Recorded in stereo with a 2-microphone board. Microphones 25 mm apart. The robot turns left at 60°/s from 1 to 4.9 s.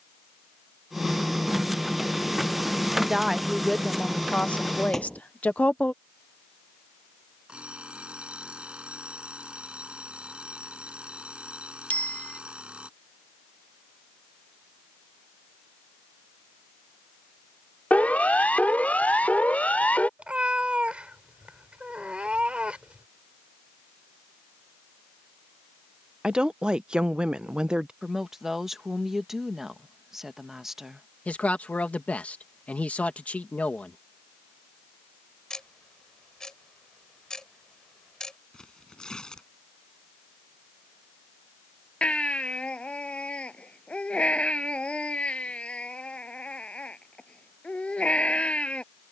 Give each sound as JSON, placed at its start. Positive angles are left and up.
{"t": 2.9, "sound": "a woman speaking", "azimuth_deg": -145}
{"t": 4.9, "sound": "a thud", "side_deg": 10}
{"t": 7.5, "sound": "an alarm clock", "side_deg": -45}
{"t": 11.9, "sound": "a bicycle bell", "side_deg": 80}
{"t": 17.9, "sound": "a siren", "side_deg": 90}
{"t": 20.2, "sound": "a cat meowing", "side_deg": -55}
{"t": 26.2, "sound": "a woman speaking", "side_deg": -35}
{"t": 28.0, "sound": "a woman speaking", "side_deg": -15}
{"t": 31.2, "sound": "a man speaking", "side_deg": 75}
{"t": 35.5, "sound": "ticking", "side_deg": 25}
{"t": 38.5, "sound": "tearing paper", "side_deg": 30}
{"t": 42.0, "sound": "a baby crying", "side_deg": 50}